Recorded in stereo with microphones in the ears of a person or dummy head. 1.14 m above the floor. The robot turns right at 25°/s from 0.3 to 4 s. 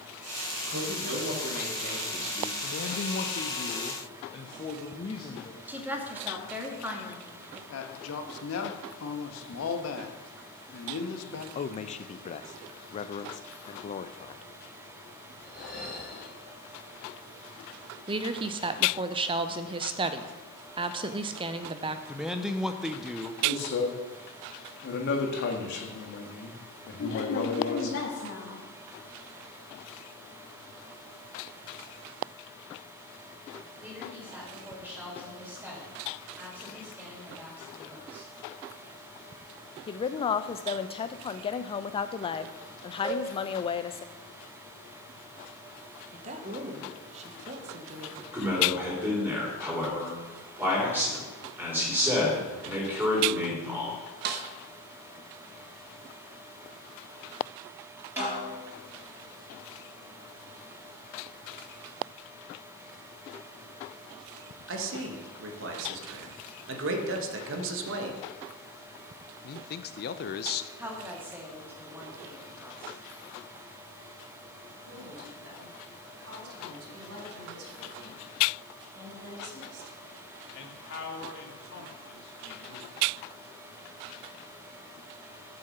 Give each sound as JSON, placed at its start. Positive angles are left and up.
{"t": 0.7, "sound": "a man speaking", "azimuth_deg": -80, "distance_m": 2.5}
{"t": 2.6, "sound": "a man speaking", "azimuth_deg": 115, "distance_m": 0.7}
{"t": 5.7, "sound": "a woman speaking", "side_deg": -15, "distance_m": 1.9}
{"t": 7.7, "sound": "a man speaking", "side_deg": 85, "distance_m": 1.1}
{"t": 11.6, "sound": "a man speaking", "side_deg": 40, "distance_m": 0.6}
{"t": 15.4, "sound": "a whoosh", "side_deg": 0, "distance_m": 4.5}
{"t": 18.1, "sound": "a woman speaking", "side_deg": -25, "distance_m": 0.6}
{"t": 22.1, "sound": "a man speaking", "side_deg": -5, "distance_m": 0.6}
{"t": 23.4, "sound": "a man speaking", "side_deg": 65, "distance_m": 1.6}
{"t": 27.0, "sound": "a woman speaking", "side_deg": 70, "distance_m": 1.7}
{"t": 33.8, "sound": "a woman speaking", "side_deg": -5, "distance_m": 3.5}
{"t": 39.9, "sound": "a woman speaking", "side_deg": 30, "distance_m": 0.6}
{"t": 43.0, "sound": "a cowbell", "side_deg": -5, "distance_m": 3.0}
{"t": 46.1, "sound": "a woman speaking", "side_deg": -40, "distance_m": 1.1}
{"t": 48.3, "sound": "a man speaking", "side_deg": -5, "distance_m": 4.0}
{"t": 54.2, "sound": "a snare drum", "side_deg": -60, "distance_m": 1.1}
{"t": 58.2, "sound": "a snare drum", "side_deg": -15, "distance_m": 4.0}
{"t": 64.7, "sound": "a man speaking", "side_deg": -70, "distance_m": 1.5}
{"t": 69.4, "sound": "a man speaking", "side_deg": 50, "distance_m": 0.6}
{"t": 70.8, "sound": "a woman speaking", "side_deg": -10, "distance_m": 1.9}
{"t": 74.8, "sound": "a woman speaking", "side_deg": -80, "distance_m": 4.5}
{"t": 80.5, "sound": "a man speaking", "side_deg": 60, "distance_m": 1.7}